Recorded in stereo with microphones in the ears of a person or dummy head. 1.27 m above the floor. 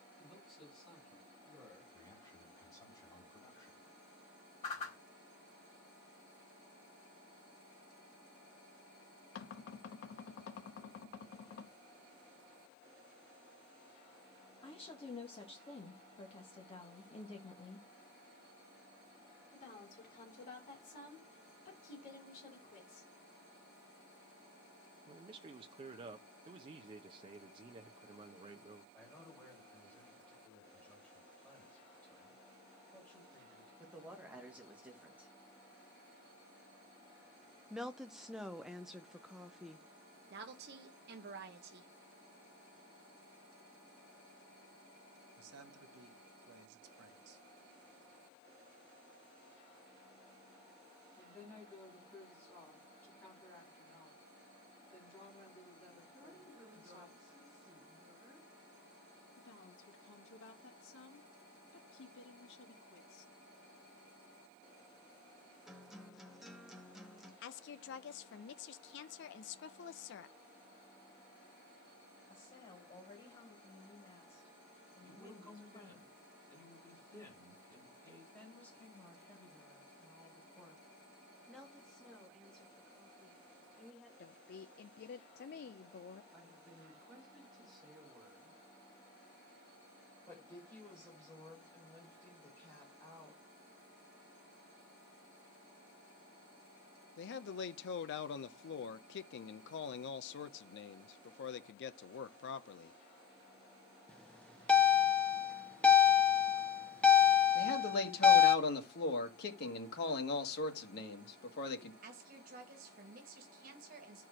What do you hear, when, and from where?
0.2 s a man speaking: 5° right (ahead or behind), 6.5 m; by 1.8 s centre (ahead or behind), 7.5 m
1.9 s a man speaking: 15° left (ahead or behind), 8.5 m
4.6 s a whoosh: 35° left (ahead or behind), 4 m
9.3 s knocking: 65° left (ahead or behind), 0.9 m
14.6 s a woman speaking: 20° left (ahead or behind), 2.0 m
19.5 s a woman speaking: 40° left (ahead or behind), 3.5 m
25.1 s a man speaking: 30° right (ahead or behind), 0.7 m
28.9 s a man speaking: 5° left (ahead or behind), 6 m
33.8 s a man speaking: 10° right (ahead or behind), 1.6 m
37.7 s a woman speaking: 5° right (ahead or behind), 0.6 m
40.3 s a woman speaking: 55° right (ahead or behind), 1.4 m
45.4 s a man speaking: 85° right, 1.4 m
51.2 s a woman speaking: 5° left (ahead or behind), 9.5 m
56.1 s a woman speaking: 20° right (ahead or behind), 4.5 m
59.4 s a woman speaking: 75° left (ahead or behind), 2.5 m
65.7 s a guitar: centre (ahead or behind), 0.9 m
67.4 s a woman speaking: 60° left (ahead or behind), 0.7 m
72.3 s a woman speaking: 25° left (ahead or behind), 5.5 m
75.0 s a man speaking: 10° left (ahead or behind), 9 m
78.3 s a woman speaking: 5° left (ahead or behind), 6.5 m
81.5 s a woman speaking: centre (ahead or behind), 2.5 m
84.2 s a woman speaking: 55° left (ahead or behind), 0.6 m
86.3 s a man speaking: 5° right (ahead or behind), 2.5 m
90.3 s a woman speaking: 10° left (ahead or behind), 5.5 m
97.2 s a man speaking: 65° left (ahead or behind), 0.7 m
104.1 s a bell: 5° left (ahead or behind), 1.1 m
107.5 s a man speaking: 60° left (ahead or behind), 1.7 m
112.0 s a woman speaking: 45° right (ahead or behind), 1.8 m